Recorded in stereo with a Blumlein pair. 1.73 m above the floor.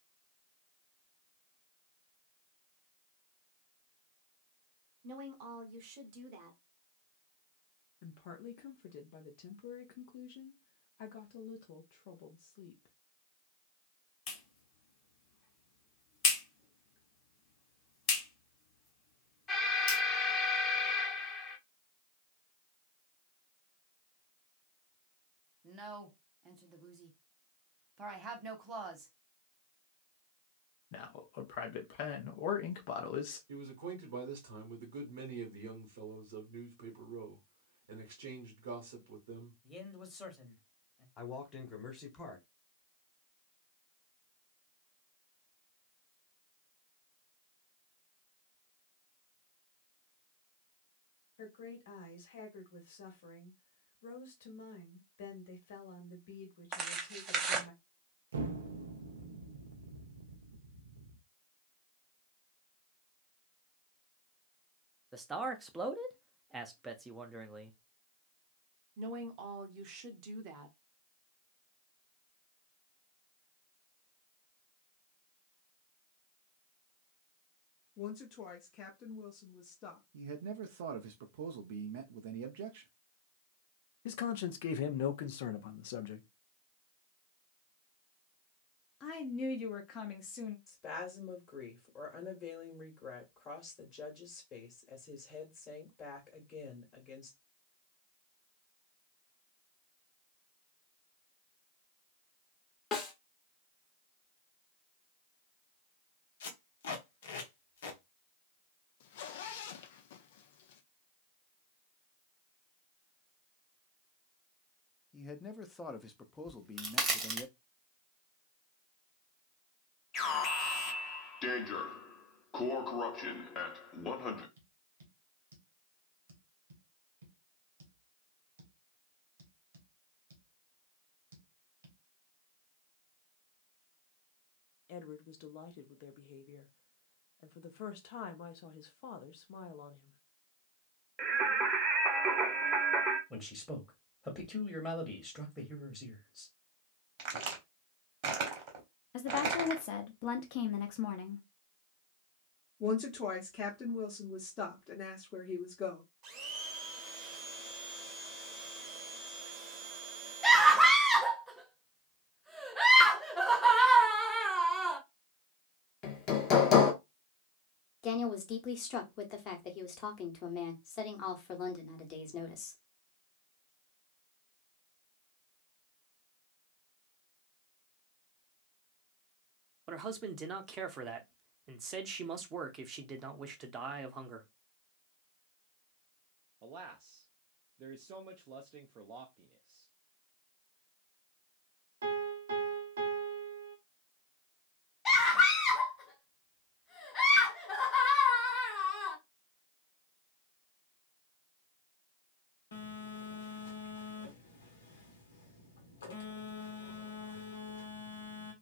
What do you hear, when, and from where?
5.0 s a woman speaking: 45° right, 0.9 m
8.0 s a woman speaking: 50° left, 0.6 m
14.3 s a clap: 35° left, 1.5 m
19.5 s an alarm: 20° left, 1.0 m
25.6 s a woman speaking: 25° right, 1.1 m
30.9 s a man speaking: 50° left, 0.6 m
33.5 s a man speaking: 65° right, 1.1 m
39.6 s a man speaking: 15° left, 1.2 m
41.2 s a man speaking: 25° left, 1.4 m
51.4 s a woman speaking: 55° left, 1.1 m
56.7 s tearing paper: 25° right, 0.7 m
58.3 s an explosion: 70° right, 0.6 m
65.1 s a man speaking: 10° right, 0.6 m
69.0 s a woman speaking: 40° right, 0.9 m
78.0 s a woman speaking: 30° left, 0.7 m
80.1 s a man speaking: 55° right, 0.5 m
84.0 s a man speaking: 55° left, 0.5 m
89.0 s a woman speaking: 25° left, 0.8 m
90.7 s a woman speaking: 30° left, 1.3 m
102.9 s a snare drum: 25° left, 1.0 m
106.4 s tape being pulled: 60° left, 0.8 m
109.0 s a zipper: 55° left, 0.5 m
115.1 s a man speaking: 15° left, 0.6 m
116.5 s a crack: 20° right, 1.0 m
120.1 s an alarm: 25° left, 0.9 m
124.6 s tapping: 65° right, 1.3 m
134.9 s a woman speaking: 50° left, 0.8 m
141.2 s singing: 20° right, 0.9 m
143.3 s a man speaking: 10° left, 1.1 m
147.2 s a crack: 40° right, 1.1 m
149.1 s a woman speaking: 45° left, 0.9 m
152.8 s a woman speaking: 25° left, 1.0 m
156.2 s a blender: 30° right, 0.9 m
160.4 s a scream: 5° right, 1.0 m
166.0 s hammering: 30° left, 1.0 m
168.0 s a woman speaking: 35° left, 1.1 m
179.9 s a man speaking: 25° right, 0.8 m
186.6 s a man speaking: 35° right, 0.5 m
192.0 s a piano: 65° right, 1.0 m
195.1 s a scream: 25° left, 1.4 m
202.7 s a phone buzzing: 65° left, 1.0 m